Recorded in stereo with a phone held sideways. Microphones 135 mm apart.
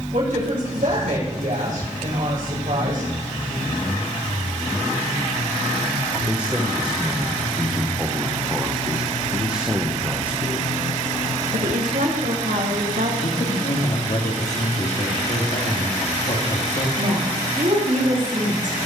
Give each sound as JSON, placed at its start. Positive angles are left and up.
{"t": 0.1, "sound": "a woman speaking", "side_deg": -80, "distance_m": 5.5}
{"t": 6.3, "sound": "a man speaking", "side_deg": -10, "distance_m": 0.8}
{"t": 11.5, "sound": "a woman speaking", "side_deg": -85, "distance_m": 1.3}
{"t": 13.2, "sound": "a man speaking", "side_deg": 50, "distance_m": 2.0}
{"t": 17.0, "sound": "a woman speaking", "side_deg": -65, "distance_m": 2.5}